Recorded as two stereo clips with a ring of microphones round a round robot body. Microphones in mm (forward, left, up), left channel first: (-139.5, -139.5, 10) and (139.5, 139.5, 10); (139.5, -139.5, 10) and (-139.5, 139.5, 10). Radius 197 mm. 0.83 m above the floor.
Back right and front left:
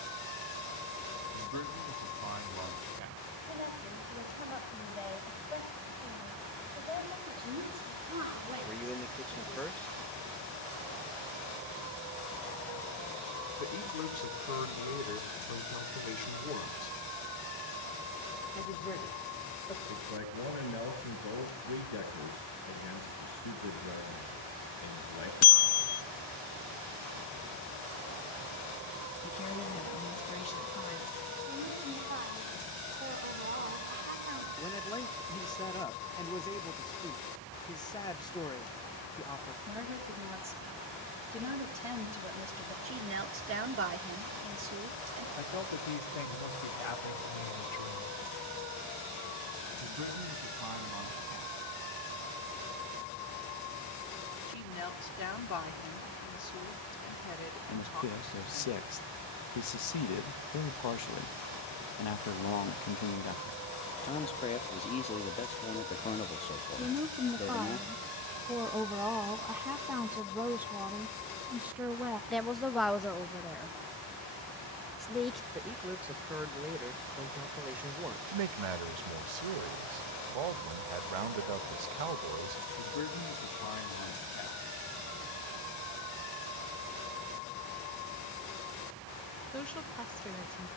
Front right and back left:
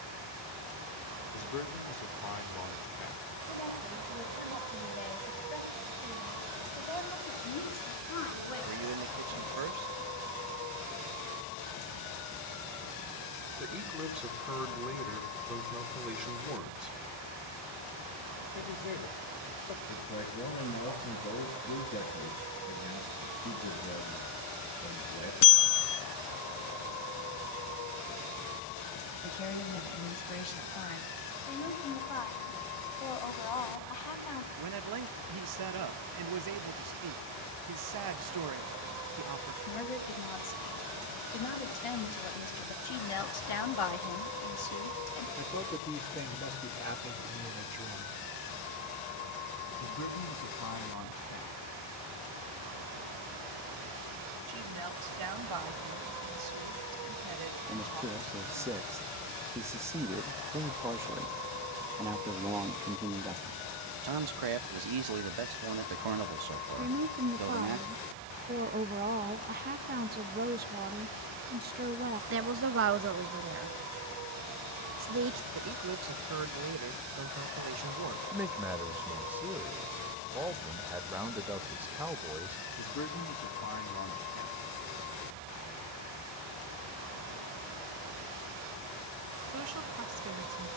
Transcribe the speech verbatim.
This birdling is a fine large cat. Were you in the kitchen first? The eclipse occurred later than calculation warrants. Did you hear that? It's like water melts and goes through decades. It must be super brilliant. Preparing unit administration five. Promotion five. Four overall. I have found. When at length he sat up and was able to speak, his sad story he offered. Margaret did not speak, did not attend to what Mister But she knelt down by him and soothed and I felt that these things must be happening to me in my dream. His birdling was a fine large cat. She knelt down by him and soothed and petted and, and of course, a sixth, he seceded very partially and after long continued effort. John's craft was easily the best one at the carnival so far. Remove from the following. Pour overall a half ounce of rose water and stir well. There was the Wowzer over there. Sweet. The eclipse occurred later than calculation warrant. To make matters more serious, Baldwin had rounded up his cowboys. His birdling was a fine large cat. Social prosperity.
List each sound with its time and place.
1.3 s a man speaking: straight ahead, 1.9 m
3.5 s a woman speaking: 120° right, 4.5 m
7.3 s a woman speaking: 35° right, 9.5 m
8.7 s a man speaking: 140° left, 0.8 m
13.6 s a man speaking: 135° right, 3.5 m
18.6 s a man speaking: 50° right, 3.5 m
19.9 s a man speaking: 115° right, 6 m
25.4 s a bell: 85° right, 0.7 m
29.2 s a woman speaking: 60° right, 5 m
31.5 s a woman speaking: 20° right, 4 m
34.6 s a man speaking: 150° left, 0.6 m
39.7 s a woman speaking: 40° right, 5 m
42.8 s a woman speaking: 15° right, 1.7 m
45.4 s a man speaking: 125° right, 2.0 m
49.8 s a man speaking: 5° left, 6.5 m
54.5 s a woman speaking: straight behind, 1.9 m
57.7 s a man speaking: 145° right, 0.9 m
64.0 s a man speaking: 155° left, 0.7 m
66.8 s a woman speaking: 125° left, 0.8 m
72.3 s a woman speaking: 135° left, 0.5 m
75.5 s a man speaking: 130° left, 0.8 m
78.3 s a man speaking: 50° left, 0.7 m
82.8 s a man speaking: 95° right, 1.8 m
89.5 s a woman speaking: 140° left, 1.0 m